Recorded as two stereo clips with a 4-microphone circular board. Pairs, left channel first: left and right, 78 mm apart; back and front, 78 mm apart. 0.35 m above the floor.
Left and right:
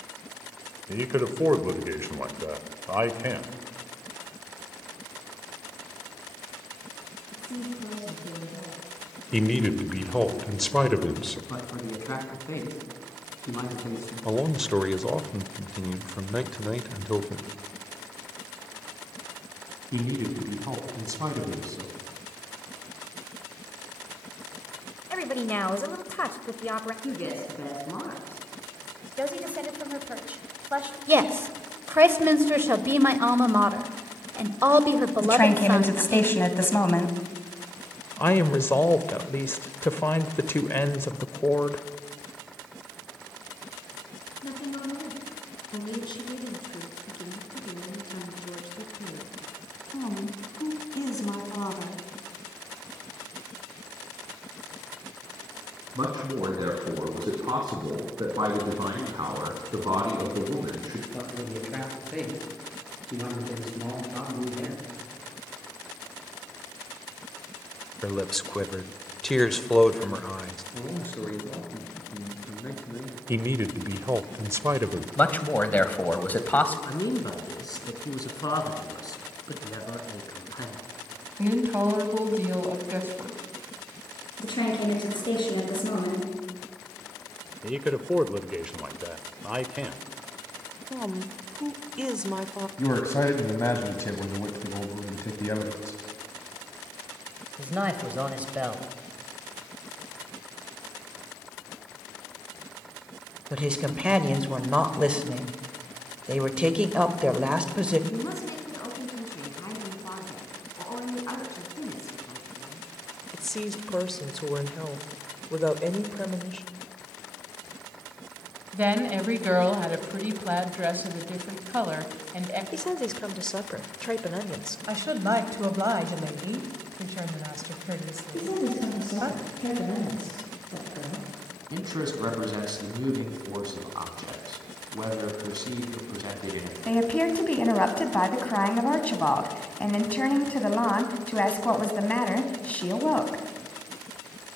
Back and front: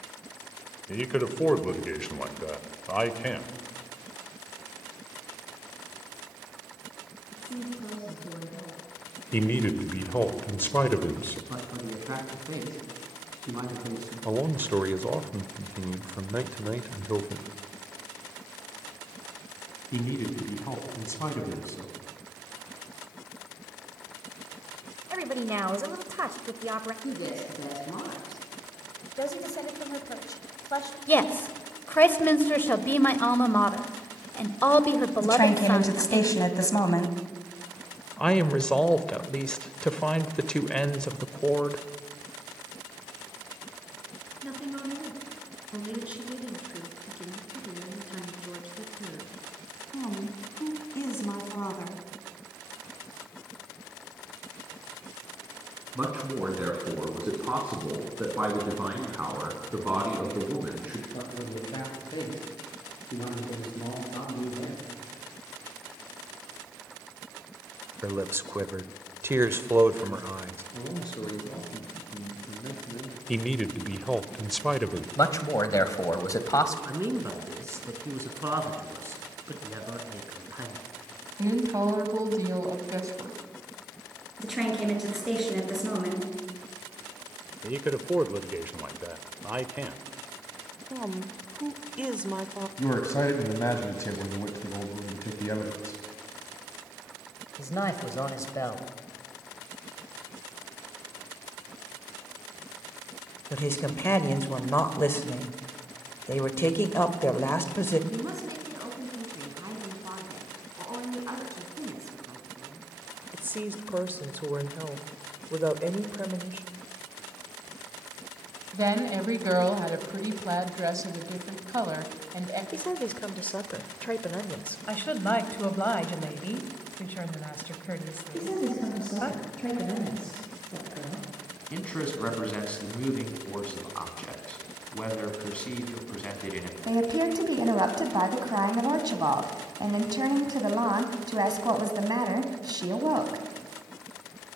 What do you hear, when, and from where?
0.9 s a man speaking: 105° right, 1.4 m
7.3 s a woman speaking: 105° left, 3.5 m
9.3 s a man speaking: 175° left, 1.5 m
11.5 s a man speaking: 35° left, 4 m
14.2 s a man speaking: 15° right, 1.0 m
19.9 s a man speaking: 130° right, 3 m
25.1 s a woman speaking: 35° left, 1.2 m
27.0 s a woman speaking: 150° left, 3.5 m
29.2 s a woman speaking: 160° right, 2 m
31.1 s a woman speaking: 130° right, 1.2 m
35.2 s a woman speaking: 145° left, 2 m
38.2 s a woman speaking: 110° left, 0.9 m
44.4 s a woman speaking: 75° left, 4 m
49.9 s a woman speaking: 125° left, 3.5 m
56.0 s a man speaking: 65° right, 3.5 m
61.1 s a man speaking: 175° right, 7.5 m
68.0 s a man speaking: 5° left, 1.0 m
70.7 s a man speaking: 150° left, 4.5 m
73.3 s a man speaking: 90° right, 1.0 m
75.2 s a man speaking: 150° left, 1.8 m
76.8 s a man speaking: 55° left, 3.5 m
81.4 s a woman speaking: 35° right, 2 m
84.4 s a woman speaking: 85° left, 7 m
87.6 s a man speaking: 30° right, 0.9 m
90.9 s a woman speaking: 40° right, 0.9 m
92.8 s a man speaking: 135° left, 1.7 m
97.6 s a man speaking: 155° right, 1.9 m
103.5 s a woman speaking: 155° right, 1.6 m
108.1 s a woman speaking: 45° left, 3.5 m
113.3 s a woman speaking: 5° left, 1.2 m
118.7 s a woman speaking: 30° right, 1.8 m
122.7 s a woman speaking: 155° left, 1.0 m
124.9 s a woman speaking: 120° right, 1.9 m
128.3 s a woman speaking: 105° left, 5 m
131.7 s a man speaking: 105° right, 3.5 m
136.8 s a woman speaking: 20° left, 2.5 m